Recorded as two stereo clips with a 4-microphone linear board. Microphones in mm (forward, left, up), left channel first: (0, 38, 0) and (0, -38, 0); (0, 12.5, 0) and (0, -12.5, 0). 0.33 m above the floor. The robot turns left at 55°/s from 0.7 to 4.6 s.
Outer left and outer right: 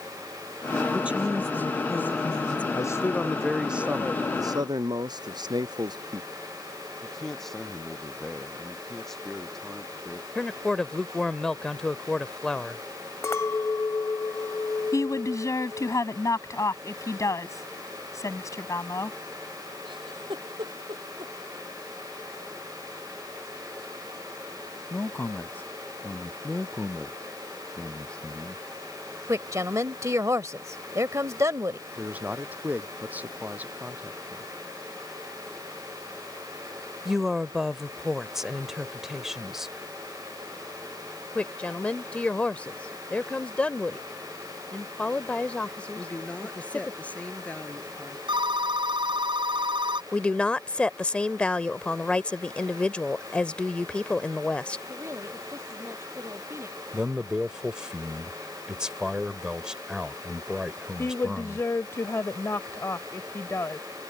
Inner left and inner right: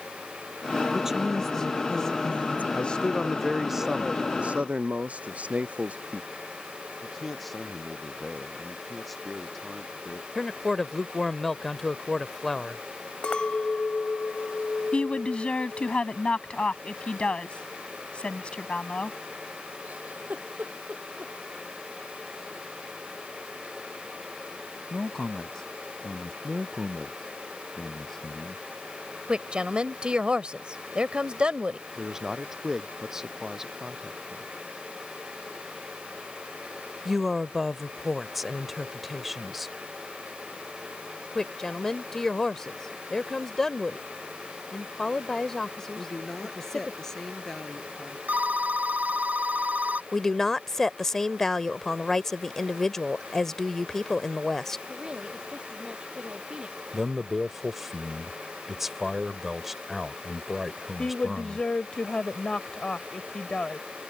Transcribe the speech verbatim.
which means the cold north. I stood on the very summit, the southernmost of Snaefell's Peak. You can't send him over there, and you can't spare the time to do it. Turn a quart of lukewarm milk onto a quart of flour. He would deserve to have it knocked off if he does, said Mister Brownlow. No comments. No comments. Quick, gentlemen, to your horses. There comes Dunwoody. There is not a twig but supplies a contact point. You are above reports and interpretations. Quick, gentlemen, to your horses. There comes Dunwoody. And followed by his officers, we do not set the same value upon. We do not set the same value upon the rights of the individual as do you people in the West. Really, if this is much good old Phoenix. Then the baleful fiend, its fire belched out in bright homespun. He would deserve to have it knocked off if he does.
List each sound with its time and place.
0.9 s a woman speaking: 155° right; by 2.6 s 110° left
2.8 s a man speaking: 40° left; by 6.3 s 60° right
7.0 s a man speaking: 5° left (ahead or behind)
10.3 s a man speaking: 10° left (ahead or behind)
13.2 s a clink: 35° left (ahead or behind)
14.9 s a woman speaking: 40° left (ahead or behind)
19.9 s a giggle: 80° right
24.9 s a man speaking: 20° left (ahead or behind)
26.4 s a man speaking: 15° left (ahead or behind)
29.3 s a woman speaking: 40° right (ahead or behind)
32.0 s a man speaking: 20° right (ahead or behind)
37.0 s a woman speaking: 5° right (ahead or behind)
41.4 s a woman speaking: 15° left (ahead or behind)
46.0 s a woman speaking: 15° left (ahead or behind)
48.3 s a phone ringing: 70° right (ahead or behind)
50.1 s a woman speaking: 15° left (ahead or behind)
54.9 s a woman speaking: 35° right (ahead or behind)
56.9 s a man speaking: 10° right (ahead or behind)
61.0 s a woman speaking: 35° left (ahead or behind)